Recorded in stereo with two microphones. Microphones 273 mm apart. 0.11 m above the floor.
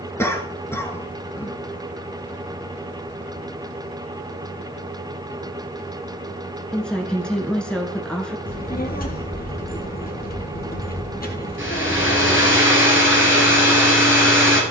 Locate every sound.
0.2 s a cough: 10° left (ahead or behind), 1.5 m
6.7 s a woman speaking: 5° left (ahead or behind), 1.2 m
8.5 s a child speaking: 35° left (ahead or behind), 1.6 m
11.6 s a hair dryer: 45° right (ahead or behind), 2.5 m